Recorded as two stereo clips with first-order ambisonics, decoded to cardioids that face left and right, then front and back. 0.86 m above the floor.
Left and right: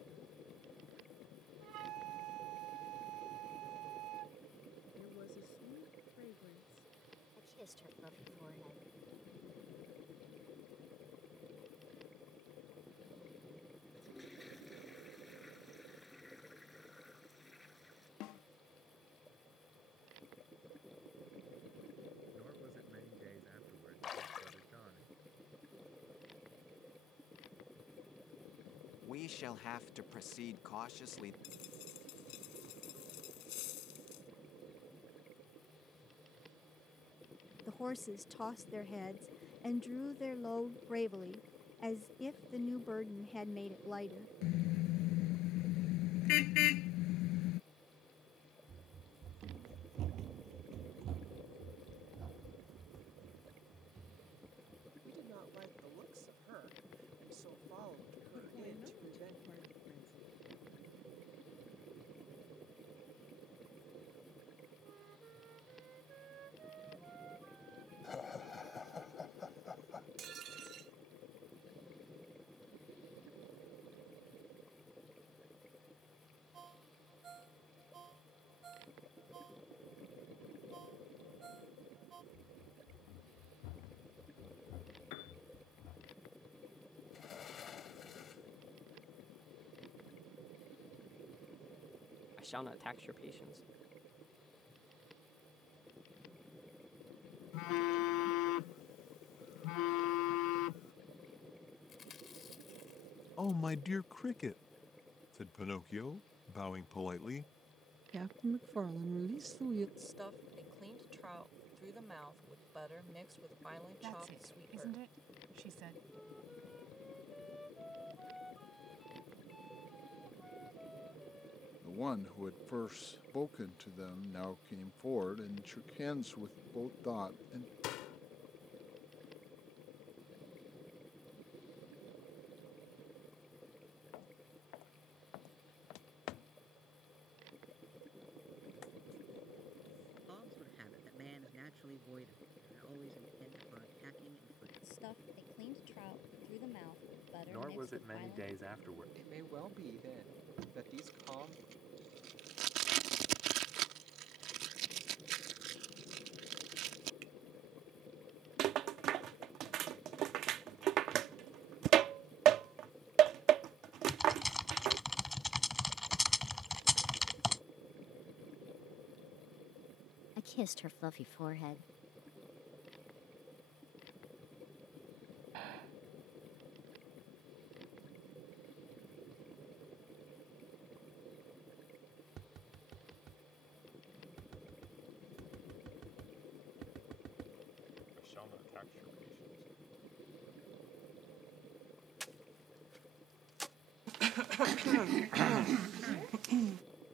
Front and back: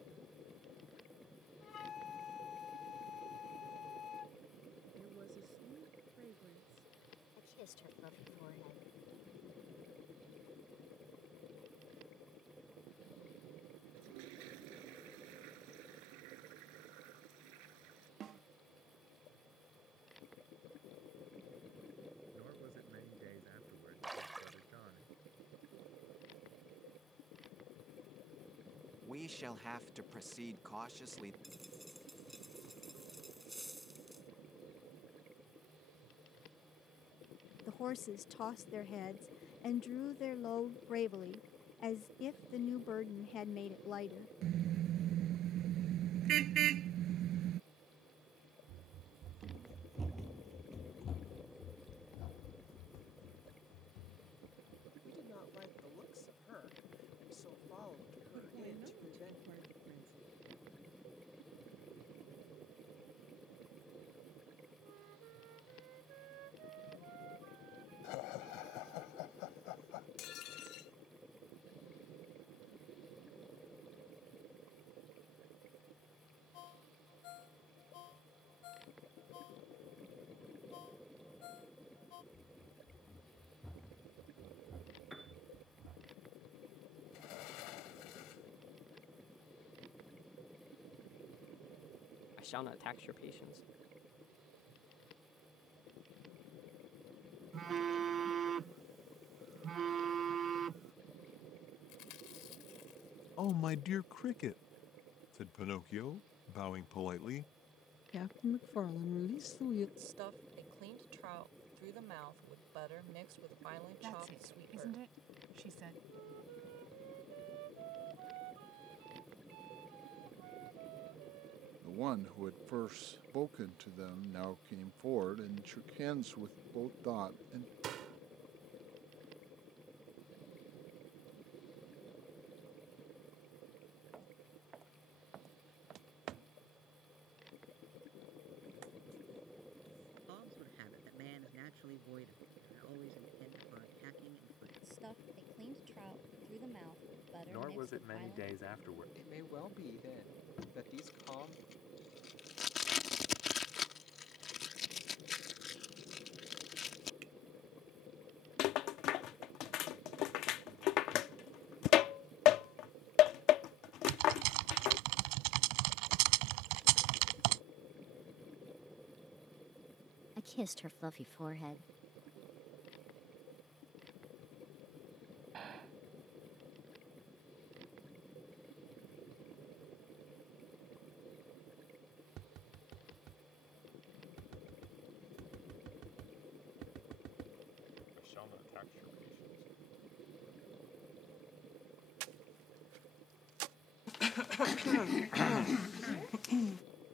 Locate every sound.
1.6 s a flute: 60° right
5.0 s a woman speaking: 115° left
7.4 s a woman speaking: straight ahead
13.9 s a toilet flushing: 175° left
18.2 s a snare drum: 125° left
22.3 s a man speaking: 160° right
24.0 s a splash: 105° left
29.0 s a man speaking: 95° left
31.4 s a dropped coin: 90° left
37.7 s a woman speaking: 15° left
44.4 s a car horn: 125° left
48.7 s running footsteps: 150° right; by 54.9 s 15° right
55.0 s a woman speaking: 65° right
58.3 s a woman speaking: 165° left
64.8 s a flute: 145° right
68.0 s laughter: 15° left
70.2 s dishes clattering: 35° right
76.5 s a ringtone: 25° right
82.3 s running footsteps: 65° left; by 86.1 s 130° left
85.1 s a piano: 95° left
87.1 s a sliding door: 25° left
92.4 s a man speaking: 5° left
97.5 s a phone buzzing: 115° left
101.9 s chewing: 25° left
103.4 s a man speaking: 20° left
108.1 s a woman speaking: 30° right
110.0 s a woman speaking: 175° right
114.0 s a woman speaking: 130° right
116.1 s a flute: straight behind
121.8 s a man speaking: 170° left
127.8 s a door slam: 125° left
134.1 s footsteps: 105° left; by 140.2 s 155° left
140.3 s a man speaking: 170° right
144.8 s a woman speaking: 100° left
147.5 s a man speaking: 5° right
149.2 s a man speaking: 40° right
150.6 s tape being pulled: 60° right
157.2 s a finger snap: 125° right
158.6 s a rattle: 40° right
164.1 s typing on a keyboard: 175° left
170.4 s a woman speaking: 90° left
175.5 s a gunshot: 120° right
182.4 s tapping: 140° right
188.2 s a man speaking: 10° left
192.2 s breathing: 175° right
194.1 s throat clearing: 65° right